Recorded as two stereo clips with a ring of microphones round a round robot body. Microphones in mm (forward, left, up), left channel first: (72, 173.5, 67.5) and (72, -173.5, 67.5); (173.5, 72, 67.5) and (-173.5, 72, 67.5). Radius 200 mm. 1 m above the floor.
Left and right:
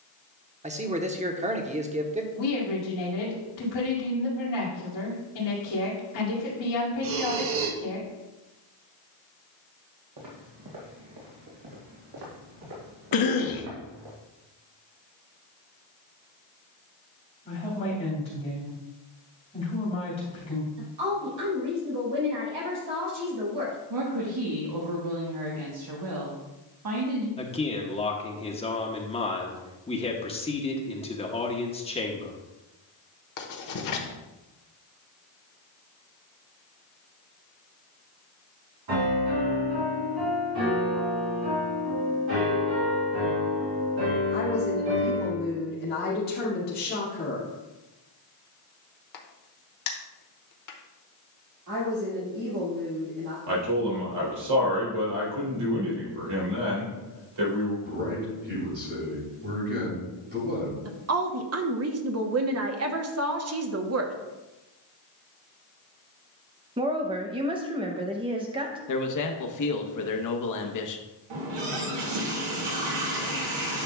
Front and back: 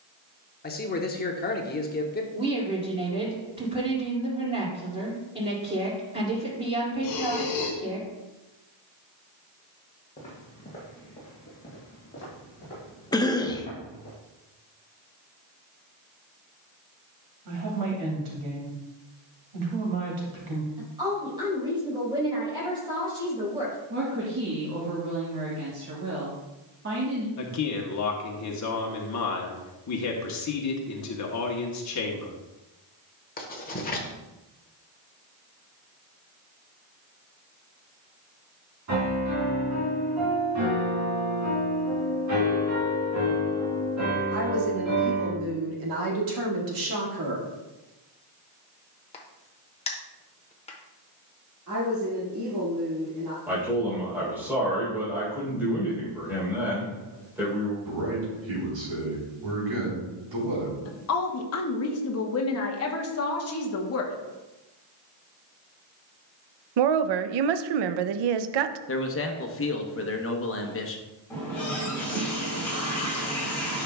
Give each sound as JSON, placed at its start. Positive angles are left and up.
{"t": 0.6, "sound": "a man speaking", "azimuth_deg": -35, "distance_m": 0.9}
{"t": 2.3, "sound": "a woman speaking", "azimuth_deg": 105, "distance_m": 2.5}
{"t": 7.0, "sound": "breathing", "azimuth_deg": -40, "distance_m": 0.5}
{"t": 10.2, "sound": "footsteps", "azimuth_deg": -70, "distance_m": 2.0}
{"t": 13.1, "sound": "a cough", "azimuth_deg": 80, "distance_m": 1.0}
{"t": 17.4, "sound": "a woman speaking", "azimuth_deg": 165, "distance_m": 3.0}
{"t": 20.8, "sound": "a woman speaking", "azimuth_deg": -100, "distance_m": 4.0}
{"t": 23.9, "sound": "a woman speaking", "azimuth_deg": -120, "distance_m": 1.2}
{"t": 27.4, "sound": "a man speaking", "azimuth_deg": 20, "distance_m": 1.0}
{"t": 33.4, "sound": "writing", "azimuth_deg": 60, "distance_m": 1.0}
{"t": 38.9, "sound": "a piano", "azimuth_deg": -130, "distance_m": 3.0}
{"t": 44.3, "sound": "a woman speaking", "azimuth_deg": 155, "distance_m": 2.0}
{"t": 49.1, "sound": "a crack", "azimuth_deg": 70, "distance_m": 0.9}
{"t": 51.7, "sound": "a woman speaking", "azimuth_deg": -130, "distance_m": 2.0}
{"t": 53.5, "sound": "a man speaking", "azimuth_deg": -95, "distance_m": 3.5}
{"t": 57.9, "sound": "a man speaking", "azimuth_deg": -155, "distance_m": 4.0}
{"t": 60.9, "sound": "a woman speaking", "azimuth_deg": -45, "distance_m": 1.0}
{"t": 66.8, "sound": "a woman speaking", "azimuth_deg": -165, "distance_m": 0.5}
{"t": 68.9, "sound": "a man speaking", "azimuth_deg": 55, "distance_m": 1.0}
{"t": 71.3, "sound": "a running tap", "azimuth_deg": -85, "distance_m": 1.9}